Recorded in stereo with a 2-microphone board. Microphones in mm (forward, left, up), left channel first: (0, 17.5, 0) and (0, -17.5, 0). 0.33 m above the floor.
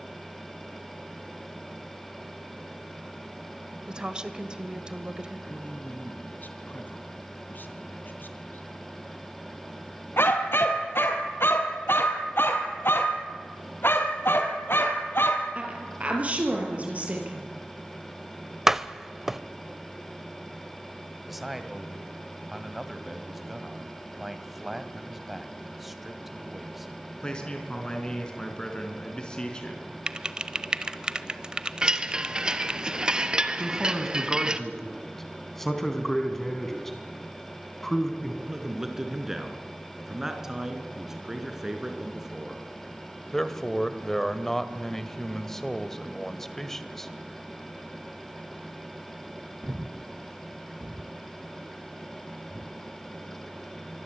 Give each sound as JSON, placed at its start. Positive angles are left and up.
{"t": 3.9, "sound": "a woman speaking", "side_deg": -25, "distance_m": 1.7}
{"t": 5.5, "sound": "a man speaking", "side_deg": 60, "distance_m": 3.0}
{"t": 10.2, "sound": "a dog barking", "side_deg": 85, "distance_m": 2.5}
{"t": 15.6, "sound": "a woman speaking", "side_deg": -40, "distance_m": 7.0}
{"t": 18.7, "sound": "a door slam", "side_deg": -10, "distance_m": 0.8}
{"t": 21.3, "sound": "a man speaking", "side_deg": -5, "distance_m": 1.9}
{"t": 27.2, "sound": "a man speaking", "side_deg": 20, "distance_m": 4.0}
{"t": 30.1, "sound": "typing on a keyboard", "side_deg": -25, "distance_m": 1.0}
{"t": 31.8, "sound": "a chime", "side_deg": -20, "distance_m": 1.1}
{"t": 33.6, "sound": "a man speaking", "side_deg": 5, "distance_m": 3.0}
{"t": 38.4, "sound": "a man speaking", "side_deg": -15, "distance_m": 3.5}
{"t": 43.3, "sound": "a man speaking", "side_deg": 10, "distance_m": 1.6}
{"t": 49.6, "sound": "breathing", "side_deg": -20, "distance_m": 1.4}